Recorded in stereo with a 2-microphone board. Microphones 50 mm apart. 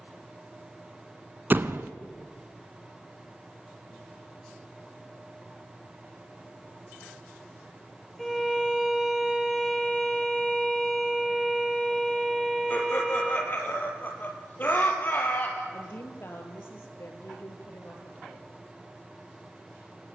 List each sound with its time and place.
1.5 s a door slam: 45° right (ahead or behind), 1.1 m
8.2 s a violin: centre (ahead or behind), 1.7 m
12.7 s laughter: 40° left (ahead or behind), 5 m
15.7 s a woman speaking: 50° left (ahead or behind), 4 m